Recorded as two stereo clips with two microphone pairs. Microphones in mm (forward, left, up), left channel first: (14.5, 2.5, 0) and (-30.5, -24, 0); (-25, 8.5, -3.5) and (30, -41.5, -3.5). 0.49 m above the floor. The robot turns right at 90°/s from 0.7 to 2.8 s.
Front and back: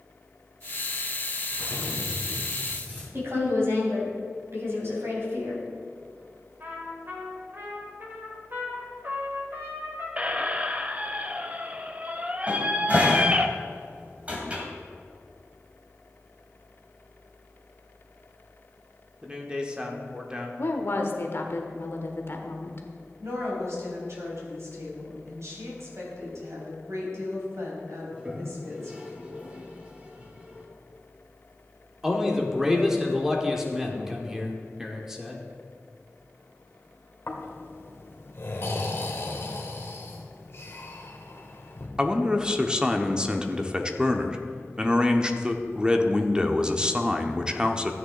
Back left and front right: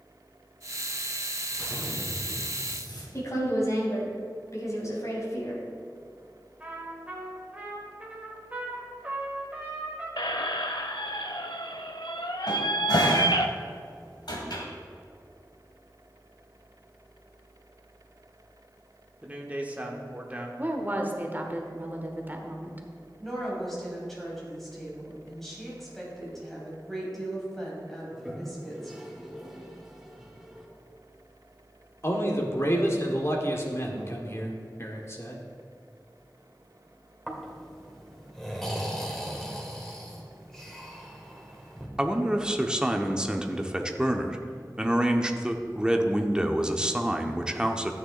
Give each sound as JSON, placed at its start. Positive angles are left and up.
{"t": 1.5, "sound": "an explosion", "azimuth_deg": 40, "distance_m": 3.5}
{"t": 3.1, "sound": "a woman speaking", "azimuth_deg": 180, "distance_m": 3.0}
{"t": 6.6, "sound": "a trumpet", "azimuth_deg": -110, "distance_m": 1.7}
{"t": 10.2, "sound": "a squeak", "azimuth_deg": 150, "distance_m": 0.6}
{"t": 12.5, "sound": "a cupboard door", "azimuth_deg": 150, "distance_m": 2.0}
{"t": 19.2, "sound": "a man speaking", "azimuth_deg": -95, "distance_m": 1.3}
{"t": 20.6, "sound": "a woman speaking", "azimuth_deg": 10, "distance_m": 1.2}
{"t": 23.2, "sound": "a woman speaking", "azimuth_deg": -135, "distance_m": 3.5}
{"t": 28.1, "sound": "a toilet flushing", "azimuth_deg": -120, "distance_m": 1.5}
{"t": 32.0, "sound": "a man speaking", "azimuth_deg": 140, "distance_m": 1.4}
{"t": 37.3, "sound": "snoring", "azimuth_deg": 50, "distance_m": 1.6}
{"t": 42.0, "sound": "a man speaking", "azimuth_deg": -105, "distance_m": 0.7}